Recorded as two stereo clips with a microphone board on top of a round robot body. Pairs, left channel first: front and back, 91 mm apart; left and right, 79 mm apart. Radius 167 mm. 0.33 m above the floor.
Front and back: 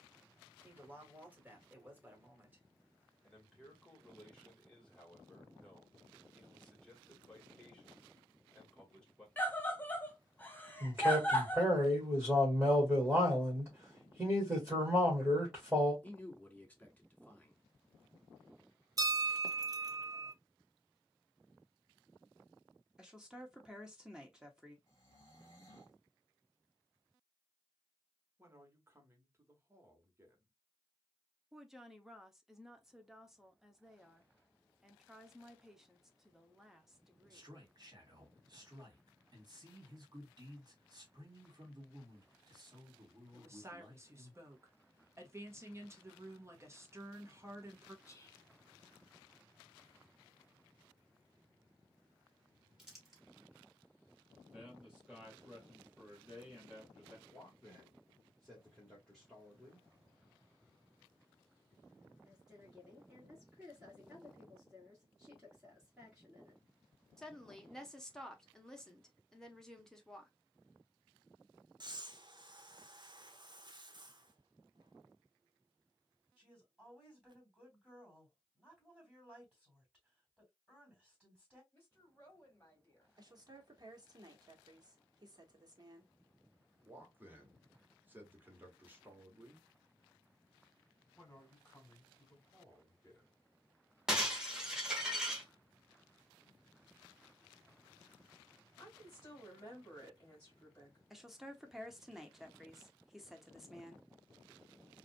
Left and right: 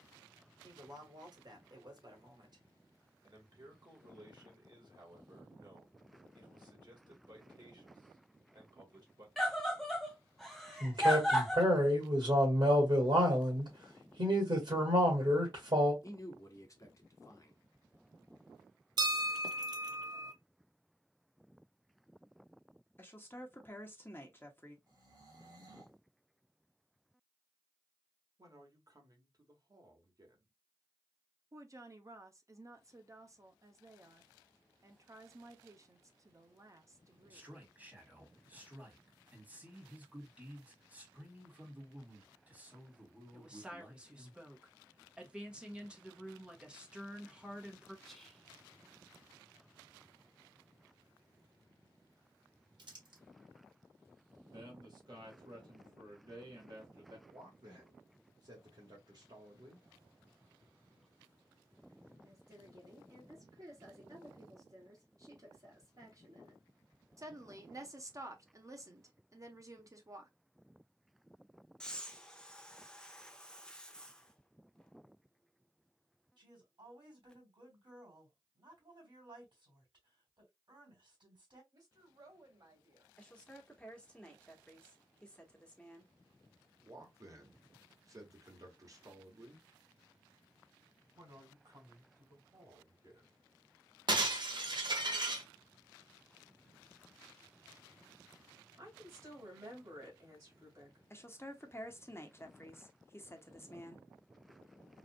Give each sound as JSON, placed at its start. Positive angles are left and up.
{"t": 0.6, "sound": "a woman speaking", "azimuth_deg": -110, "distance_m": 1.9}
{"t": 3.2, "sound": "a man speaking", "azimuth_deg": -80, "distance_m": 2.0}
{"t": 9.4, "sound": "a scream", "azimuth_deg": 5, "distance_m": 1.5}
{"t": 10.8, "sound": "a man speaking", "azimuth_deg": -100, "distance_m": 2.5}
{"t": 16.0, "sound": "a man speaking", "azimuth_deg": 65, "distance_m": 1.5}
{"t": 19.0, "sound": "a bell", "azimuth_deg": -130, "distance_m": 0.5}
{"t": 23.0, "sound": "a woman speaking", "azimuth_deg": 110, "distance_m": 1.3}
{"t": 24.9, "sound": "snoring", "azimuth_deg": -55, "distance_m": 1.7}
{"t": 28.4, "sound": "a man speaking", "azimuth_deg": -120, "distance_m": 1.5}
{"t": 31.5, "sound": "a woman speaking", "azimuth_deg": -95, "distance_m": 1.0}
{"t": 37.3, "sound": "a man speaking", "azimuth_deg": -155, "distance_m": 2.0}
{"t": 43.3, "sound": "a woman speaking", "azimuth_deg": -160, "distance_m": 1.4}
{"t": 48.0, "sound": "whispering", "azimuth_deg": 0, "distance_m": 1.0}
{"t": 52.8, "sound": "crumpling", "azimuth_deg": -95, "distance_m": 2.5}
{"t": 54.5, "sound": "a man speaking", "azimuth_deg": -100, "distance_m": 1.8}
{"t": 57.3, "sound": "a man speaking", "azimuth_deg": -85, "distance_m": 1.9}
{"t": 62.2, "sound": "a woman speaking", "azimuth_deg": -105, "distance_m": 2.0}
{"t": 67.2, "sound": "a woman speaking", "azimuth_deg": -80, "distance_m": 1.2}
{"t": 71.8, "sound": "breathing", "azimuth_deg": 165, "distance_m": 0.9}
{"t": 76.4, "sound": "a woman speaking", "azimuth_deg": -95, "distance_m": 3.0}
{"t": 81.7, "sound": "a woman speaking", "azimuth_deg": -65, "distance_m": 2.5}
{"t": 83.2, "sound": "a woman speaking", "azimuth_deg": 165, "distance_m": 1.7}
{"t": 86.8, "sound": "a man speaking", "azimuth_deg": -115, "distance_m": 1.7}
{"t": 91.2, "sound": "a man speaking", "azimuth_deg": -60, "distance_m": 2.5}
{"t": 94.1, "sound": "breaking glass", "azimuth_deg": -95, "distance_m": 1.4}
{"t": 98.8, "sound": "a woman speaking", "azimuth_deg": -60, "distance_m": 2.0}
{"t": 101.1, "sound": "a woman speaking", "azimuth_deg": 100, "distance_m": 1.1}